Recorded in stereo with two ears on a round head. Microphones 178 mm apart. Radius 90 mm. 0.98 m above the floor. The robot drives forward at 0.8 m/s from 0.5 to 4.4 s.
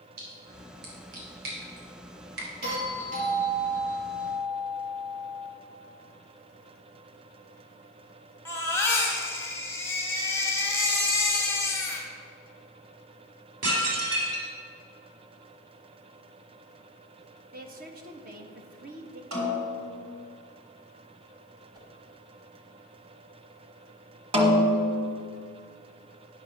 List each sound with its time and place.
0.2 s a splash: 50° right (ahead or behind), 3.5 m; by 3.1 s 80° right, 2.5 m
2.6 s a doorbell: 50° right (ahead or behind), 3.5 m; by 5.5 s 35° right (ahead or behind), 4.5 m
8.4 s a baby crying: 15° left (ahead or behind), 2 m
13.6 s dishes clattering: 80° right, 2.5 m
17.5 s a woman speaking: 50° right (ahead or behind), 1.2 m
19.3 s a snare drum: 75° right (ahead or behind), 3.5 m
21.7 s a whoosh: 20° right (ahead or behind), 1.2 m
24.3 s a snare drum: 25° right (ahead or behind), 1.2 m